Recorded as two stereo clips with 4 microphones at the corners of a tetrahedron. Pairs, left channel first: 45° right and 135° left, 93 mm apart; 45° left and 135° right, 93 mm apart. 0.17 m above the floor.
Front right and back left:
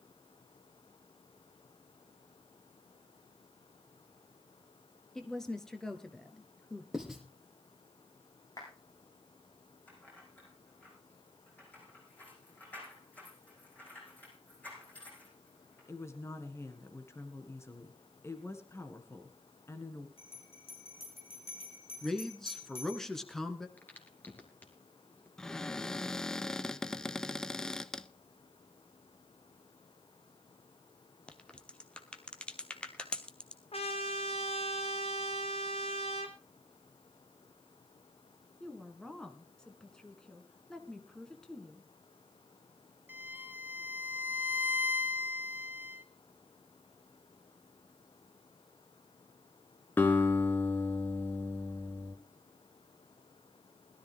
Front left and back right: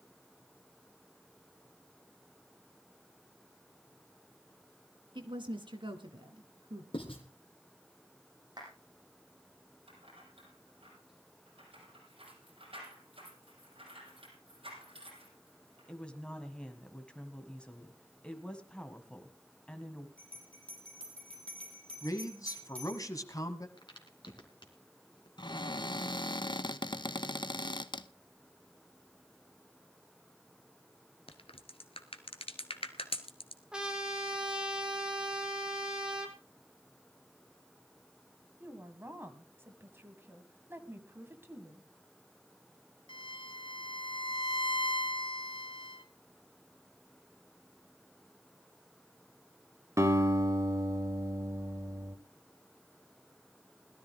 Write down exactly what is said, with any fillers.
It was Mister Gotobed who... It was not a hand that would tremble easily. It was powerful, and in a... Raids, ferocious combat... You are wrong, said Petruchio. Let me prove it to you.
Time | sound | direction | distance
5.2 | a woman speaking | 130° right | 1.8 m
6.9 | writing | 50° left | 2.5 m
8.6 | a clap | 90° right | 6.5 m
9.9 | keys jangling | 120° right | 5.5 m
15.9 | a woman speaking | 25° right | 1.7 m
20.2 | a bell | 35° right | 4.5 m
22.0 | a man speaking | 40° left | 1.6 m
23.8 | a crack | 25° left | 2.5 m
25.4 | a cupboard door | 35° left | 0.6 m
31.3 | a crack | 35° left | 1.3 m
33.7 | a trumpet | 55° right | 1.9 m
38.6 | a woman speaking | 115° right | 1.6 m
43.1 | a violin | 65° left | 1.4 m
50.0 | a guitar | 100° right | 2 m